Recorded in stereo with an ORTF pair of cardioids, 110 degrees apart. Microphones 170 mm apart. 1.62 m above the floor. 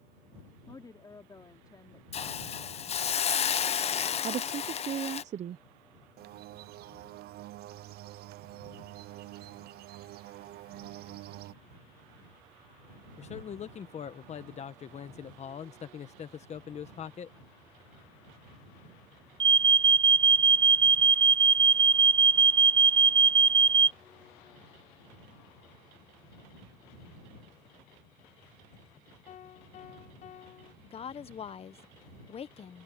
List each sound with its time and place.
0.7 s a woman speaking: 20° left
2.1 s a hiss: 40° left
4.2 s a woman speaking: 45° right
6.2 s a bird: 70° right
13.2 s a man speaking: 40° left
19.4 s an alarm: 30° right
29.3 s a piano: 40° left
30.8 s a woman speaking: 35° left